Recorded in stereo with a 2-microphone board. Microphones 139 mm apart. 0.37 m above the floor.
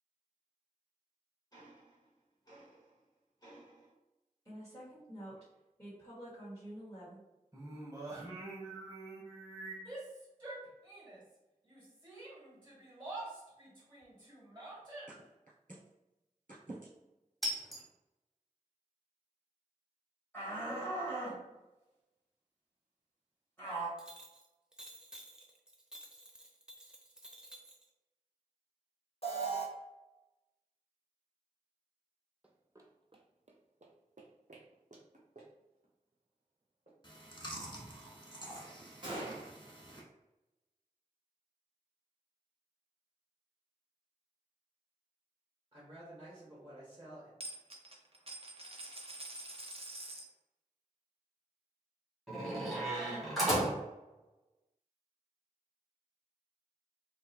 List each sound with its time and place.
1.5 s ticking: 25° left (ahead or behind), 1.2 m
4.5 s a woman speaking: 20° left (ahead or behind), 1.2 m
7.5 s singing: 25° right (ahead or behind), 1.0 m
9.8 s a shout: 15° right (ahead or behind), 1.4 m
15.1 s a thud: 70° right (ahead or behind), 1.8 m
17.4 s breaking glass: centre (ahead or behind), 1.1 m
20.3 s a shout: 15° left (ahead or behind), 1.9 m
24.0 s a clink: 5° right (ahead or behind), 0.5 m
29.2 s an alarm: 45° left (ahead or behind), 0.8 m
32.4 s running footsteps: 5° right (ahead or behind), 0.5 m; by 36.9 s 55° right (ahead or behind), 2 m
37.0 s chewing: 35° left (ahead or behind), 0.7 m
39.0 s a gunshot: 35° right (ahead or behind), 1.6 m
45.7 s a woman speaking: 35° right (ahead or behind), 1.2 m
47.4 s a dropped coin: 45° right (ahead or behind), 0.5 m
52.3 s a door slam: centre (ahead or behind), 1.7 m